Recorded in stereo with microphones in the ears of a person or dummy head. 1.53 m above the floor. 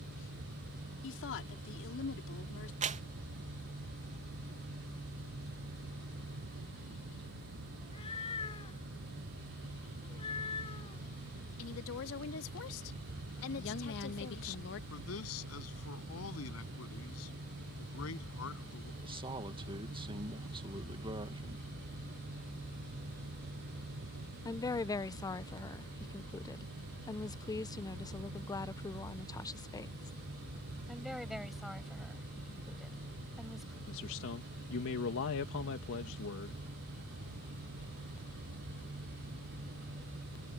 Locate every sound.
1.0 s a woman speaking: 70° left (ahead or behind)
2.8 s a clap: 40° right (ahead or behind)
7.8 s a cat meowing: 30° left (ahead or behind)
11.6 s a woman speaking: 80° left
13.6 s a woman speaking: 65° left (ahead or behind)
14.9 s a man speaking: 85° left
19.0 s a man speaking: 25° right (ahead or behind)
24.4 s a woman speaking: 20° left (ahead or behind)
30.9 s a woman speaking: 5° right (ahead or behind)
33.9 s a man speaking: 75° left (ahead or behind)